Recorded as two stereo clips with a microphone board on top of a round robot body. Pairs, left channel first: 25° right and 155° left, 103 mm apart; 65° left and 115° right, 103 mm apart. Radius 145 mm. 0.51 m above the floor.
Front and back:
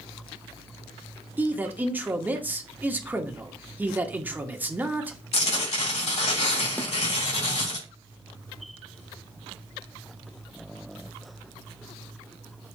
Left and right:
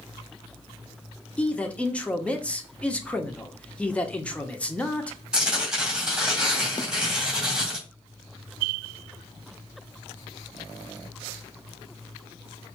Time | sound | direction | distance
1.4 | a man speaking | 125° left | 1.2 m
5.3 | tearing paper | 30° right | 2.5 m
6.8 | a snare drum | 40° left | 0.9 m